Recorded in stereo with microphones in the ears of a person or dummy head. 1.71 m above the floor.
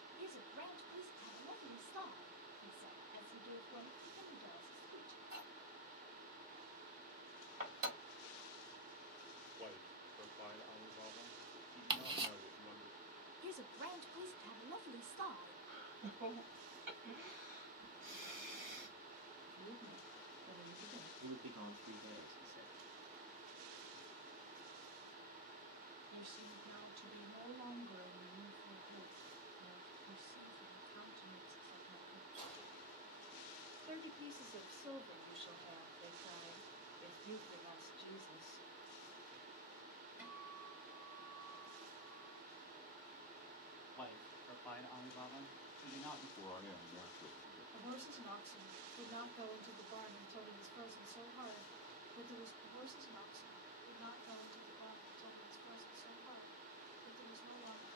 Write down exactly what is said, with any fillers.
It is a grand place to have a lovely song, he said, as he gave one of the infidels a speech. Wife, replied Ali Baba. He did not know what he wanted. It is a grand place to have a lovely song. He would be gone three days, he said. You seem now to be no longer in the mood for hope, nor to perceive in the countenances of my people. Thirty pieces of silver you shall have, they cried, if you bring us Jesus. Wife, replied Ali Baba, we do not before I am natural. The horses and oxen would not go into the barn until it was frozen so hard that there was the horses and oxen would not go into the barn until it was frozen so hard that there was no longer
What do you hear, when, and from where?
0.2 s a woman speaking: 75° right (ahead or behind), 1.6 m
5.3 s cutlery clinking: 50° right (ahead or behind), 2 m
9.6 s a man speaking: 40° right (ahead or behind), 1.5 m
11.9 s ticking: 25° right (ahead or behind), 0.9 m
13.4 s a woman speaking: 55° right (ahead or behind), 0.7 m
15.7 s laughter: 60° right (ahead or behind), 2.0 m
19.5 s a woman speaking: 35° right (ahead or behind), 0.9 m
21.2 s a man speaking: 80° right, 0.8 m
26.1 s a woman speaking: 50° right (ahead or behind), 1.9 m
32.4 s a gunshot: 60° right (ahead or behind), 1.6 m
33.9 s a woman speaking: 25° right (ahead or behind), 0.7 m
40.2 s a guitar: 5° right (ahead or behind), 0.6 m
44.0 s a man speaking: 5° left (ahead or behind), 0.8 m
46.4 s a man speaking: 5° left (ahead or behind), 1.0 m
47.7 s a woman speaking: 50° right (ahead or behind), 1.1 m
52.6 s a woman speaking: 75° right (ahead or behind), 1.2 m